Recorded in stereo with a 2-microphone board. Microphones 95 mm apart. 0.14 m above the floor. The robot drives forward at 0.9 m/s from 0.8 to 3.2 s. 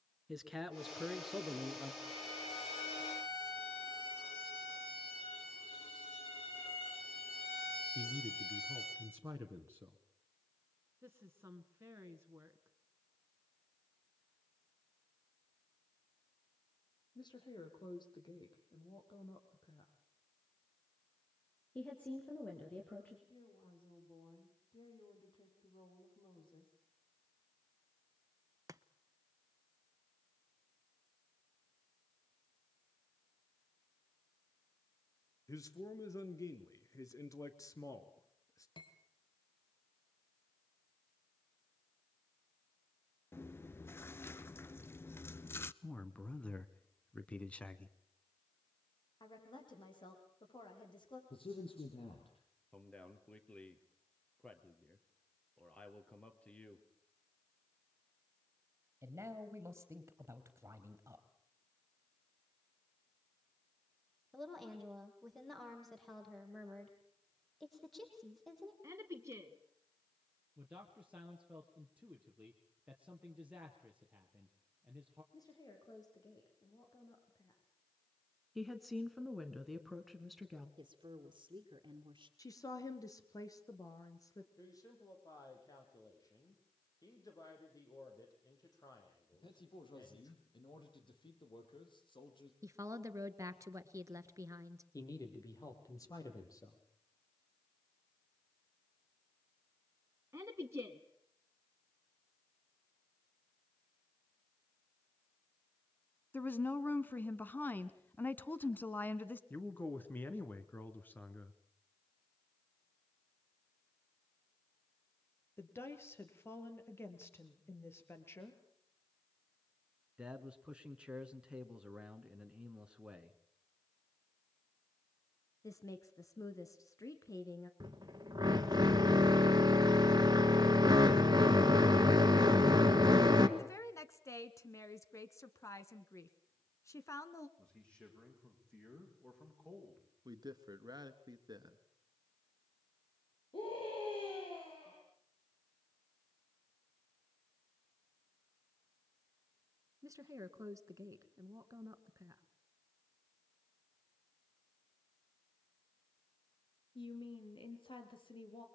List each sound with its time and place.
0.3 s a man speaking: 5° right (ahead or behind), 2 m; by 1.9 s centre (ahead or behind), 3 m
2.0 s a violin: 75° left (ahead or behind), 7 m; by 8.9 s 80° left, 7 m
8.0 s a man speaking: 25° right (ahead or behind), 1.7 m
11.0 s a woman speaking: 25° right (ahead or behind), 1.9 m
17.1 s a woman speaking: 55° left (ahead or behind), 5.5 m
21.8 s a woman speaking: 15° left (ahead or behind), 3.5 m
23.3 s a woman speaking: 60° left (ahead or behind), 9 m
28.7 s chopping: 40° right (ahead or behind), 0.6 m
35.5 s a man speaking: 35° left (ahead or behind), 1.9 m
38.8 s cutlery clinking: 60° left (ahead or behind), 3 m
43.3 s chewing: 25° left (ahead or behind), 0.6 m
45.8 s a man speaking: 15° left (ahead or behind), 1.3 m
49.2 s a woman speaking: 55° left (ahead or behind), 7.5 m
51.3 s a man speaking: 75° left (ahead or behind), 4.5 m
52.7 s a man speaking: 10° left (ahead or behind), 2.5 m
59.0 s a man speaking: 25° right (ahead or behind), 3.5 m
64.3 s a woman speaking: centre (ahead or behind), 6 m
68.8 s a woman speaking: 30° right (ahead or behind), 1.8 m
70.6 s a man speaking: 15° right (ahead or behind), 2.5 m
75.3 s a woman speaking: 40° left (ahead or behind), 7.5 m
78.5 s a woman speaking: centre (ahead or behind), 1.5 m
80.8 s a woman speaking: 50° right (ahead or behind), 2 m
82.4 s a woman speaking: 40° left (ahead or behind), 2.5 m
84.6 s a man speaking: 40° left (ahead or behind), 6 m
89.3 s a man speaking: 60° left (ahead or behind), 5 m
92.6 s a woman speaking: 35° right (ahead or behind), 1.9 m
94.9 s a man speaking: 40° left (ahead or behind), 5 m
100.3 s a woman speaking: 30° right (ahead or behind), 1.2 m
106.3 s a woman speaking: 20° left (ahead or behind), 1.0 m
109.5 s a man speaking: 20° left (ahead or behind), 1.8 m
115.6 s a woman speaking: 25° left (ahead or behind), 3 m
120.2 s a man speaking: 10° right (ahead or behind), 1.6 m
125.6 s a woman speaking: 35° left (ahead or behind), 1.5 m
127.8 s a drill: 45° right (ahead or behind), 1.7 m
133.6 s a woman speaking: 35° left (ahead or behind), 1.4 m
137.6 s a man speaking: 10° left (ahead or behind), 7 m
140.2 s a man speaking: 45° right (ahead or behind), 1.8 m
143.5 s a scream: 70° left (ahead or behind), 8 m
150.0 s a woman speaking: 35° right (ahead or behind), 1.8 m
156.9 s a woman speaking: 60° left (ahead or behind), 3.5 m